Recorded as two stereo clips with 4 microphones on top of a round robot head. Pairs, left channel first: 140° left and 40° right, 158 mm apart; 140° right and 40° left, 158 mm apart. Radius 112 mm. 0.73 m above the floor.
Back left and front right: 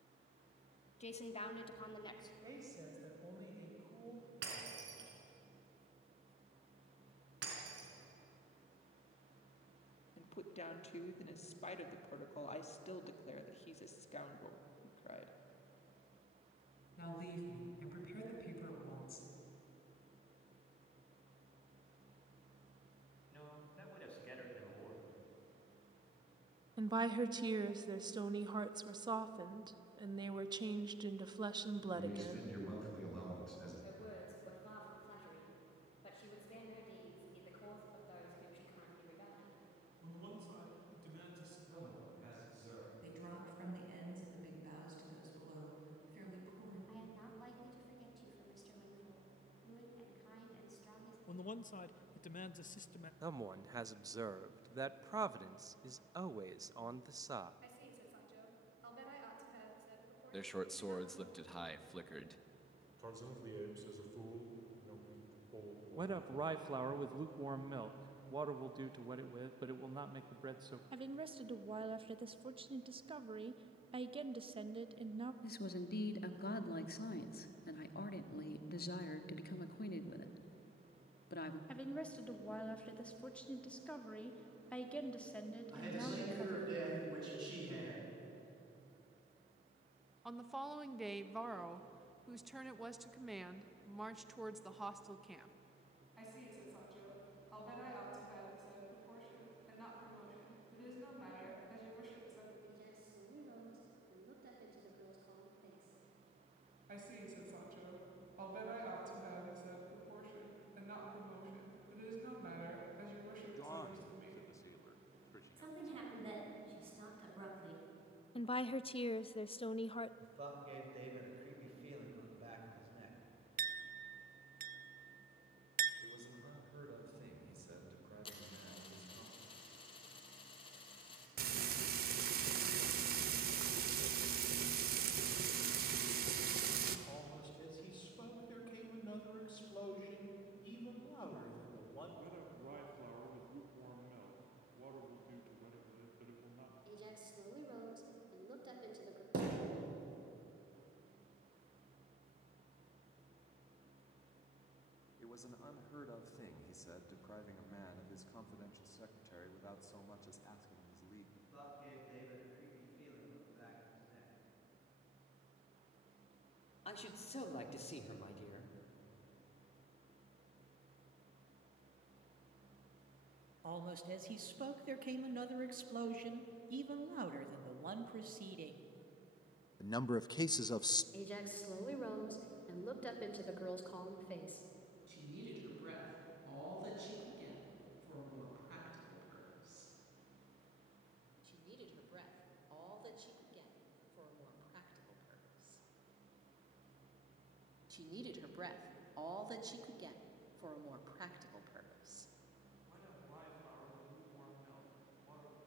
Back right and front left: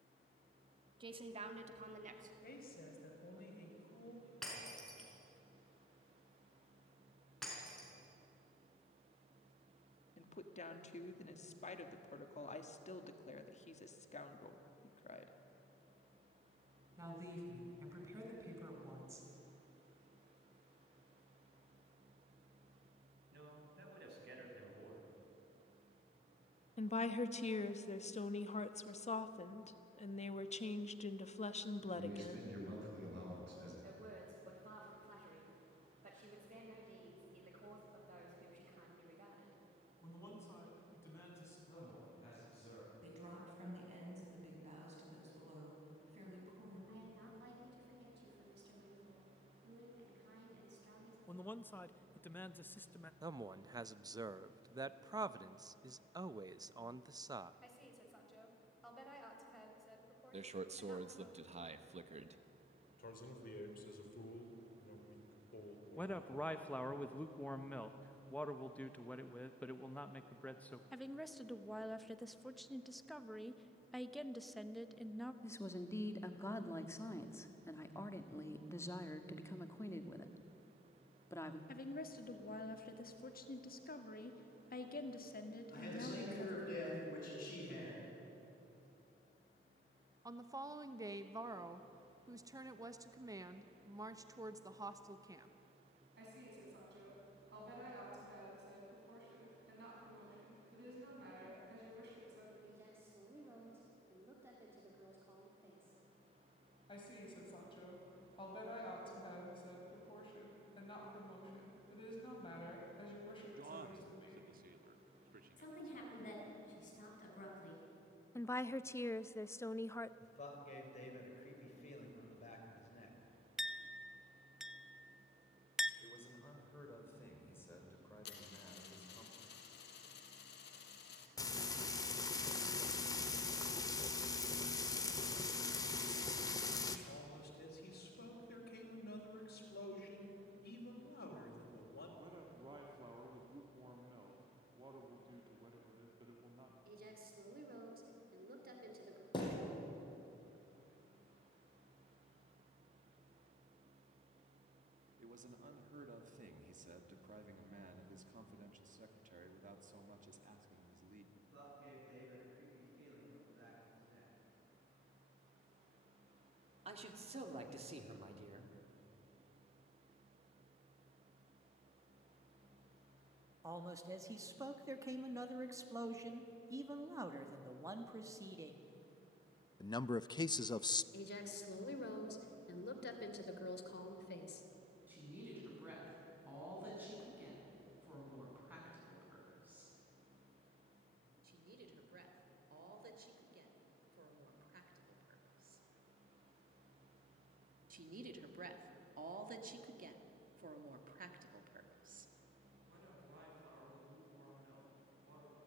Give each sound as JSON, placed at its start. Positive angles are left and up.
{"t": 1.0, "sound": "a woman speaking", "azimuth_deg": 100, "distance_m": 1.8}
{"t": 2.4, "sound": "a woman speaking", "azimuth_deg": -110, "distance_m": 3.5}
{"t": 4.4, "sound": "breaking glass", "azimuth_deg": -50, "distance_m": 4.5}
{"t": 10.2, "sound": "a woman speaking", "azimuth_deg": 180, "distance_m": 1.6}
{"t": 17.0, "sound": "a woman speaking", "azimuth_deg": 110, "distance_m": 5.0}
{"t": 23.3, "sound": "a man speaking", "azimuth_deg": 55, "distance_m": 5.5}
{"t": 26.8, "sound": "a woman speaking", "azimuth_deg": -100, "distance_m": 1.2}
{"t": 31.9, "sound": "a man speaking", "azimuth_deg": 50, "distance_m": 7.5}
{"t": 33.8, "sound": "a woman speaking", "azimuth_deg": 85, "distance_m": 3.5}
{"t": 40.0, "sound": "a man speaking", "azimuth_deg": -65, "distance_m": 6.0}
{"t": 41.7, "sound": "a man speaking", "azimuth_deg": -85, "distance_m": 8.0}
{"t": 43.0, "sound": "a woman speaking", "azimuth_deg": -5, "distance_m": 5.5}
{"t": 46.9, "sound": "a woman speaking", "azimuth_deg": 50, "distance_m": 6.0}
{"t": 51.3, "sound": "a man speaking", "azimuth_deg": 145, "distance_m": 0.7}
{"t": 53.2, "sound": "a man speaking", "azimuth_deg": 0, "distance_m": 0.7}
{"t": 57.6, "sound": "a woman speaking", "azimuth_deg": -50, "distance_m": 4.0}
{"t": 60.3, "sound": "a man speaking", "azimuth_deg": 50, "distance_m": 1.1}
{"t": 63.0, "sound": "a man speaking", "azimuth_deg": -110, "distance_m": 3.5}
{"t": 66.0, "sound": "a man speaking", "azimuth_deg": -65, "distance_m": 1.0}
{"t": 70.9, "sound": "a woman speaking", "azimuth_deg": -50, "distance_m": 1.1}
{"t": 75.4, "sound": "a woman speaking", "azimuth_deg": 150, "distance_m": 1.5}
{"t": 81.7, "sound": "a woman speaking", "azimuth_deg": -140, "distance_m": 2.0}
{"t": 85.7, "sound": "a man speaking", "azimuth_deg": -105, "distance_m": 9.0}
{"t": 90.2, "sound": "a woman speaking", "azimuth_deg": 45, "distance_m": 1.1}
{"t": 96.2, "sound": "a woman speaking", "azimuth_deg": 50, "distance_m": 7.0}
{"t": 102.6, "sound": "a woman speaking", "azimuth_deg": -35, "distance_m": 2.5}
{"t": 106.9, "sound": "a woman speaking", "azimuth_deg": -80, "distance_m": 4.5}
{"t": 113.6, "sound": "a man speaking", "azimuth_deg": 70, "distance_m": 1.5}
{"t": 115.6, "sound": "a woman speaking", "azimuth_deg": -100, "distance_m": 7.0}
{"t": 118.3, "sound": "a woman speaking", "azimuth_deg": 160, "distance_m": 0.7}
{"t": 120.2, "sound": "a man speaking", "azimuth_deg": -95, "distance_m": 4.5}
{"t": 123.6, "sound": "a clink", "azimuth_deg": -45, "distance_m": 0.8}
{"t": 126.0, "sound": "a man speaking", "azimuth_deg": -65, "distance_m": 3.5}
{"t": 128.2, "sound": "a dropped coin", "azimuth_deg": -160, "distance_m": 1.5}
{"t": 131.4, "sound": "frying", "azimuth_deg": -70, "distance_m": 1.4}
{"t": 137.1, "sound": "a man speaking", "azimuth_deg": -145, "distance_m": 3.0}
{"t": 142.2, "sound": "a man speaking", "azimuth_deg": -20, "distance_m": 2.0}
{"t": 146.8, "sound": "a woman speaking", "azimuth_deg": 20, "distance_m": 2.5}
{"t": 149.3, "sound": "a thud", "azimuth_deg": -75, "distance_m": 5.0}
{"t": 155.2, "sound": "a man speaking", "azimuth_deg": 70, "distance_m": 2.0}
{"t": 161.3, "sound": "a man speaking", "azimuth_deg": 50, "distance_m": 9.0}
{"t": 166.8, "sound": "a man speaking", "azimuth_deg": 90, "distance_m": 2.5}
{"t": 173.6, "sound": "a man speaking", "azimuth_deg": -25, "distance_m": 1.5}
{"t": 179.8, "sound": "a man speaking", "azimuth_deg": 180, "distance_m": 0.6}
{"t": 181.1, "sound": "a woman speaking", "azimuth_deg": -140, "distance_m": 2.5}
{"t": 185.1, "sound": "a woman speaking", "azimuth_deg": -40, "distance_m": 8.0}
{"t": 191.4, "sound": "a woman speaking", "azimuth_deg": 20, "distance_m": 3.0}
{"t": 197.9, "sound": "a woman speaking", "azimuth_deg": 20, "distance_m": 2.0}
{"t": 202.9, "sound": "a man speaking", "azimuth_deg": 35, "distance_m": 7.5}